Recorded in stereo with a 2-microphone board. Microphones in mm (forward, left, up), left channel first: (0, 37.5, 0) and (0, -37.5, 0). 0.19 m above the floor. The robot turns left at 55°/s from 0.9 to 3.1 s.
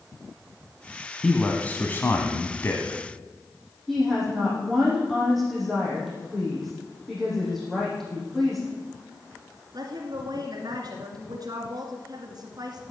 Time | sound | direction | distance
1.2 | a man speaking | 165° left | 1.2 m
3.9 | a woman speaking | centre (ahead or behind) | 7 m
9.7 | a woman speaking | 60° right (ahead or behind) | 2.5 m